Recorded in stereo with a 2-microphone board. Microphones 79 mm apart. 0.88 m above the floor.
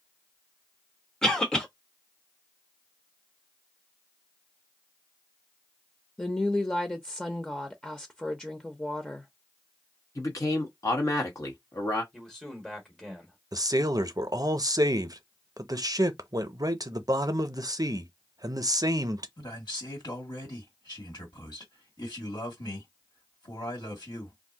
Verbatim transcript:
The newly lighted sun god asked for a drink of water. He became automatically a rock. He was soon back again. The sailors were all saved, but the ship went right to the bottom of the sea, and the same... T- but I'm saved already, she interposed. If you love me, for I love you.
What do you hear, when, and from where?
1.2 s a cough: 10° left (ahead or behind), 1.0 m
6.2 s a woman speaking: 10° left (ahead or behind), 0.6 m
10.2 s a man speaking: 40° left (ahead or behind), 1.1 m
12.1 s a man speaking: 5° left (ahead or behind), 1.3 m
13.5 s a man speaking: 50° right (ahead or behind), 0.6 m
19.4 s a man speaking: 65° left (ahead or behind), 1.9 m